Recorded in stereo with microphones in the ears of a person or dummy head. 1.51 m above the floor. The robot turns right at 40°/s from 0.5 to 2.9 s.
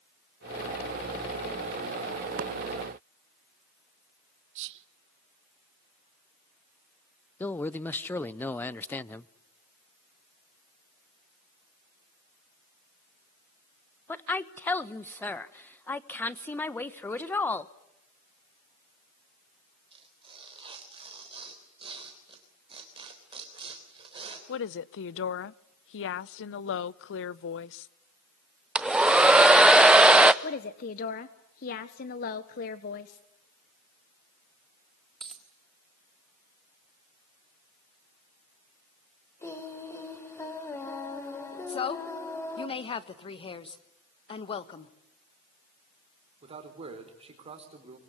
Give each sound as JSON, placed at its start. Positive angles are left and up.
{"t": 4.5, "sound": "whispering", "side_deg": -70, "distance_m": 0.8}
{"t": 7.4, "sound": "a man speaking", "side_deg": 10, "distance_m": 0.6}
{"t": 14.1, "sound": "a woman speaking", "side_deg": 15, "distance_m": 1.2}
{"t": 19.9, "sound": "tearing paper", "side_deg": -30, "distance_m": 3.5}
{"t": 24.5, "sound": "a woman speaking", "side_deg": 65, "distance_m": 0.7}
{"t": 28.8, "sound": "a hair dryer", "side_deg": -10, "distance_m": 0.5}
{"t": 30.4, "sound": "a woman speaking", "side_deg": 50, "distance_m": 1.2}
{"t": 35.2, "sound": "a dropped coin", "side_deg": 0, "distance_m": 1.6}
{"t": 39.4, "sound": "singing", "side_deg": 15, "distance_m": 2.5}
{"t": 41.7, "sound": "a woman speaking", "side_deg": 35, "distance_m": 1.5}
{"t": 46.4, "sound": "a man speaking", "side_deg": -35, "distance_m": 4.0}